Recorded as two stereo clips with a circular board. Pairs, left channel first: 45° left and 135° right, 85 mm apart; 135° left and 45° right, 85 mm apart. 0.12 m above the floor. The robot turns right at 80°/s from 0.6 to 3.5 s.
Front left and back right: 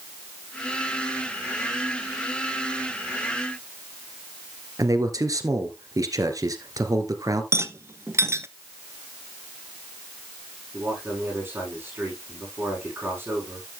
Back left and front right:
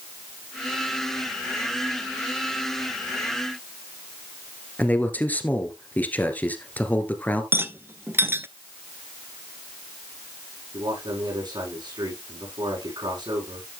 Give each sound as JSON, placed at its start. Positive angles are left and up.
{"t": 4.8, "sound": "a man speaking", "azimuth_deg": -160, "distance_m": 1.8}
{"t": 7.5, "sound": "a rattle", "azimuth_deg": -95, "distance_m": 0.9}
{"t": 10.7, "sound": "a man speaking", "azimuth_deg": -70, "distance_m": 7.5}